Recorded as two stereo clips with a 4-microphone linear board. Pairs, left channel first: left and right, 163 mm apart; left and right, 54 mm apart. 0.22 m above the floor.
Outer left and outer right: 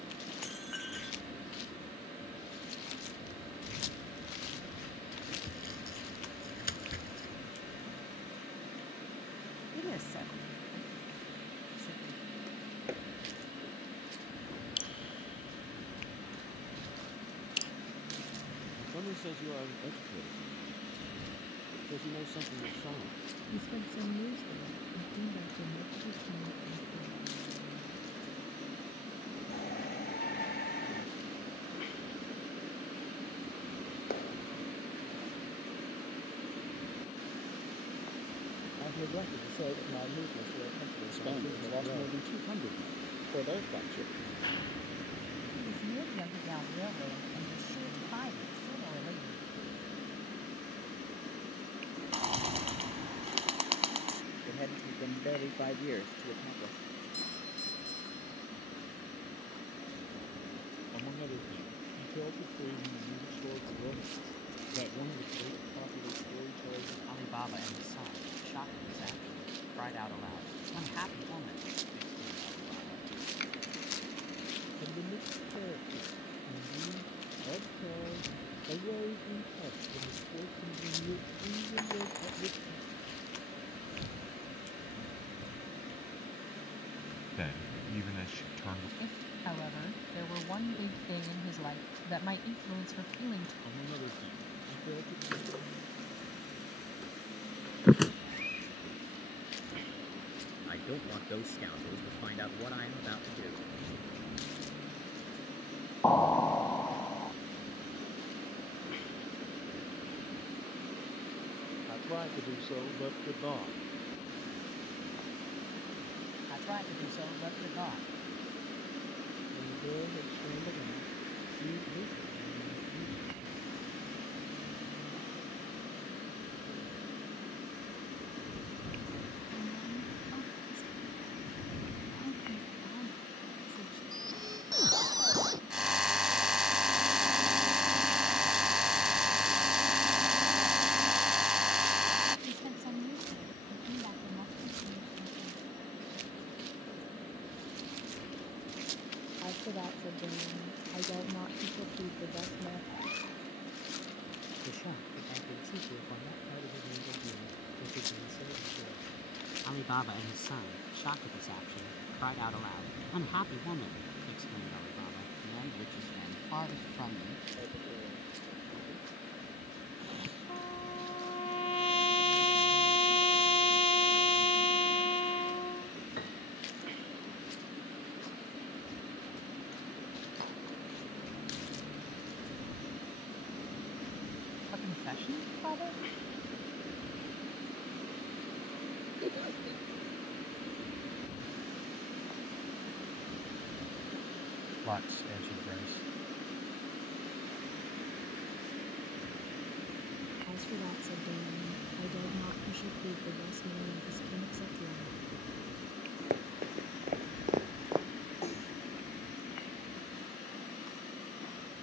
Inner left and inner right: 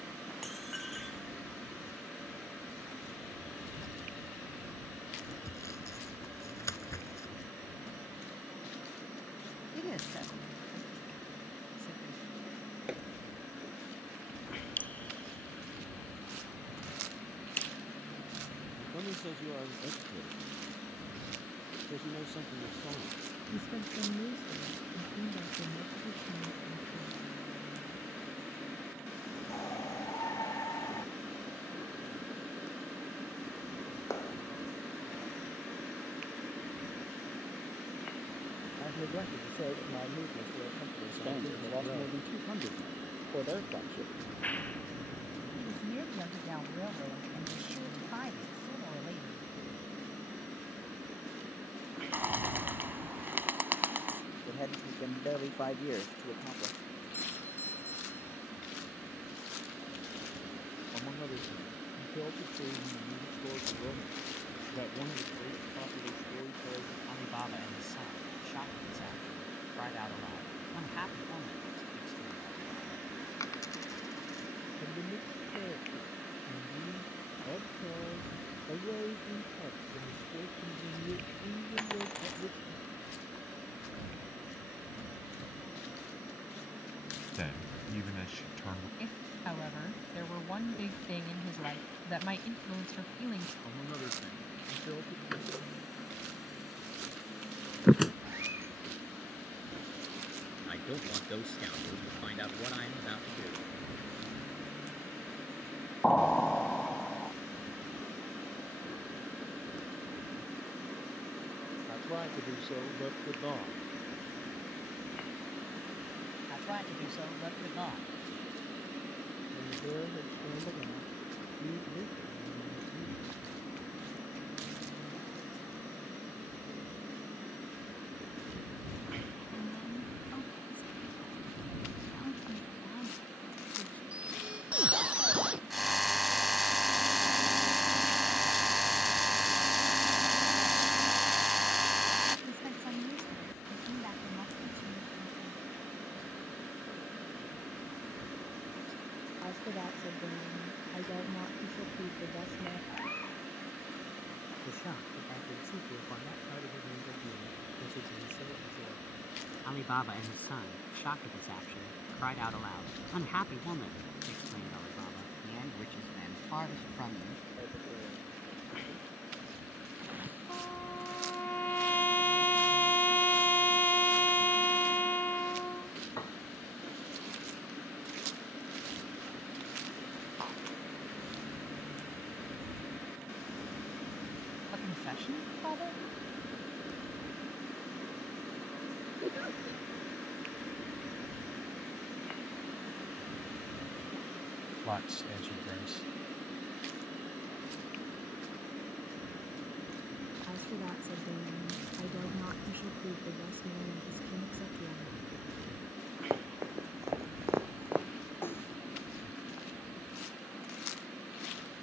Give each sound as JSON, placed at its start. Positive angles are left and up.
{"t": 0.4, "sound": "dishes clattering", "side_deg": 0}
{"t": 5.5, "sound": "sawing", "side_deg": 65}
{"t": 9.7, "sound": "a woman speaking", "side_deg": 15}
{"t": 12.9, "sound": "hammering", "side_deg": -15}
{"t": 14.8, "sound": "dripping", "side_deg": 35}
{"t": 18.8, "sound": "a man speaking", "side_deg": -5}
{"t": 23.5, "sound": "a woman speaking", "side_deg": 55}
{"t": 29.5, "sound": "a shout", "side_deg": 80}
{"t": 34.1, "sound": "a clap", "side_deg": 65}
{"t": 38.8, "sound": "a man speaking", "side_deg": 30}
{"t": 41.1, "sound": "a man speaking", "side_deg": -35}
{"t": 44.2, "sound": "a clap", "side_deg": 25}
{"t": 45.6, "sound": "a woman speaking", "side_deg": -20}
{"t": 52.1, "sound": "a bird", "side_deg": -40}
{"t": 54.5, "sound": "a man speaking", "side_deg": 70}
{"t": 56.9, "sound": "a doorbell", "side_deg": 45}
{"t": 60.9, "sound": "a man speaking", "side_deg": 50}
{"t": 67.1, "sound": "a man speaking", "side_deg": 5}
{"t": 73.4, "sound": "a dropped coin", "side_deg": 85}
{"t": 74.8, "sound": "a man speaking", "side_deg": 30}
{"t": 81.8, "sound": "a dropped coin", "side_deg": 15}
{"t": 87.4, "sound": "a man speaking", "side_deg": 5}
{"t": 89.0, "sound": "a woman speaking", "side_deg": 25}
{"t": 93.6, "sound": "a man speaking", "side_deg": 45}
{"t": 95.3, "sound": "a door slam", "side_deg": 0}
{"t": 98.2, "sound": "a cat meowing", "side_deg": -55}
{"t": 100.7, "sound": "a man speaking", "side_deg": 15}
{"t": 106.0, "sound": "an explosion", "side_deg": 15}
{"t": 111.9, "sound": "a man speaking", "side_deg": 5}
{"t": 116.5, "sound": "a man speaking", "side_deg": -15}
{"t": 119.5, "sound": "a woman speaking", "side_deg": 45}
{"t": 129.5, "sound": "a woman speaking", "side_deg": 30}
{"t": 134.1, "sound": "a squeak", "side_deg": -20}
{"t": 135.7, "sound": "a drill", "side_deg": -5}
{"t": 142.5, "sound": "a woman speaking", "side_deg": -45}
{"t": 149.4, "sound": "a woman speaking", "side_deg": 5}
{"t": 152.9, "sound": "a cat meowing", "side_deg": 40}
{"t": 154.7, "sound": "a man speaking", "side_deg": 50}
{"t": 159.7, "sound": "a man speaking", "side_deg": 30}
{"t": 165.4, "sound": "a man speaking", "side_deg": 25}
{"t": 167.6, "sound": "tearing paper", "side_deg": -35}
{"t": 170.5, "sound": "a trumpet", "side_deg": 40}
{"t": 176.2, "sound": "a piano", "side_deg": 80}
{"t": 180.4, "sound": "tapping", "side_deg": -65}
{"t": 184.7, "sound": "a woman speaking", "side_deg": -10}
{"t": 189.2, "sound": "a giggle", "side_deg": -35}
{"t": 194.8, "sound": "a man speaking", "side_deg": -10}
{"t": 200.5, "sound": "a woman speaking", "side_deg": -40}
{"t": 206.3, "sound": "running footsteps", "side_deg": -80}
{"t": 208.4, "sound": "a snare drum", "side_deg": 40}